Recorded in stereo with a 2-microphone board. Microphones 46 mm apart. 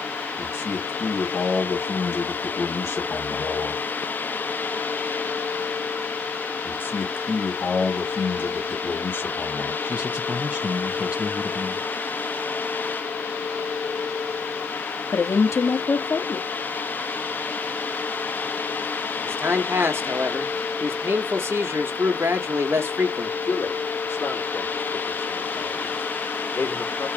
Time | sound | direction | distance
0.4 | a man speaking | 75° left (ahead or behind) | 2 m
6.6 | a man speaking | 50° left (ahead or behind) | 2.5 m
9.8 | a man speaking | 30° right (ahead or behind) | 1.0 m
15.1 | a woman speaking | 80° left | 1.2 m
19.2 | a man speaking | 55° right (ahead or behind) | 1.3 m
23.4 | a man speaking | 60° left (ahead or behind) | 2.5 m